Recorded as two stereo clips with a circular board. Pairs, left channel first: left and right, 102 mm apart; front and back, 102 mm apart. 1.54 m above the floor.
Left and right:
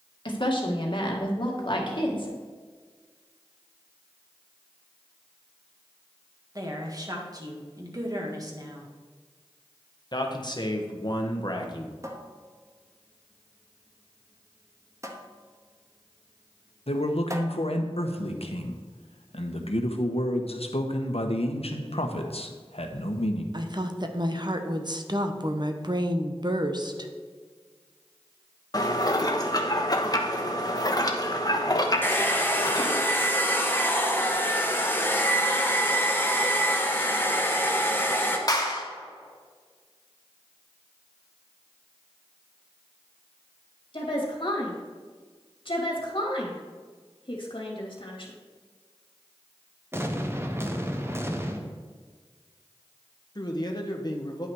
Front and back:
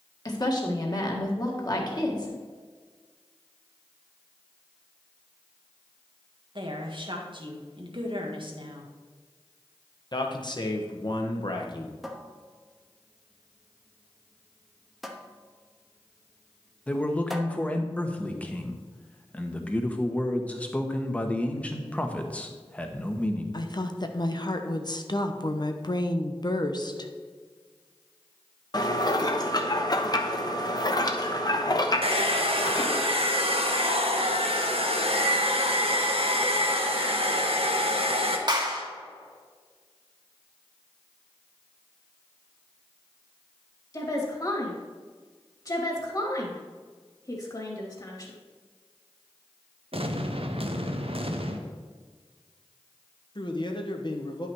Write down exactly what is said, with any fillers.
especially a man with luck like his. There, I've shocked you, in good earnest now. Doc had saved one bracky. They were looking for an earthly king, and the beautiful words spoken by the ancient prophets had no meaning. I thought that my heart would stop where my brain burst. Jabez Clyne! Jabez Clyne! He exclaimed in astonishment. Through the editor being revoked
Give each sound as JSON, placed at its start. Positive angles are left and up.
{"t": 0.2, "sound": "a woman speaking", "azimuth_deg": 50, "distance_m": 1.9}
{"t": 6.5, "sound": "a woman speaking", "azimuth_deg": -145, "distance_m": 1.8}
{"t": 10.1, "sound": "a man speaking", "azimuth_deg": 45, "distance_m": 1.3}
{"t": 12.0, "sound": "a cupboard door", "azimuth_deg": -90, "distance_m": 0.9}
{"t": 16.9, "sound": "a man speaking", "azimuth_deg": 75, "distance_m": 1.1}
{"t": 23.5, "sound": "a woman speaking", "azimuth_deg": -45, "distance_m": 0.9}
{"t": 28.7, "sound": "dishes clattering", "azimuth_deg": 45, "distance_m": 1.0}
{"t": 32.0, "sound": "a hair dryer", "azimuth_deg": 160, "distance_m": 1.2}
{"t": 38.5, "sound": "a clap", "azimuth_deg": 140, "distance_m": 1.4}
{"t": 43.9, "sound": "a woman speaking", "azimuth_deg": 55, "distance_m": 2.5}
{"t": 49.9, "sound": "an explosion", "azimuth_deg": -155, "distance_m": 0.9}
{"t": 53.4, "sound": "a man speaking", "azimuth_deg": 40, "distance_m": 1.2}